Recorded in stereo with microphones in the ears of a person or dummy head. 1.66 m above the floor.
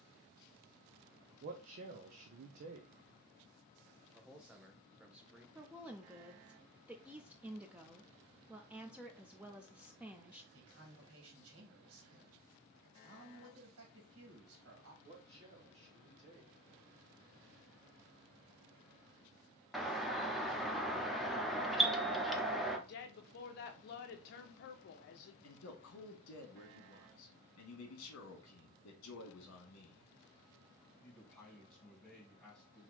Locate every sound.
1.4 s a man speaking: 45° right (ahead or behind), 0.5 m
4.2 s a man speaking: 5° right (ahead or behind), 0.8 m
5.5 s a woman speaking: 10° right (ahead or behind), 0.5 m
10.5 s a man speaking: 80° right, 2 m
15.0 s a man speaking: 35° right (ahead or behind), 1.3 m
19.7 s a doorbell: 5° right (ahead or behind), 0.6 m
22.9 s a woman speaking: 50° left (ahead or behind), 0.8 m
25.4 s a man speaking: 70° left (ahead or behind), 1.8 m
31.0 s a man speaking: 5° left (ahead or behind), 2.5 m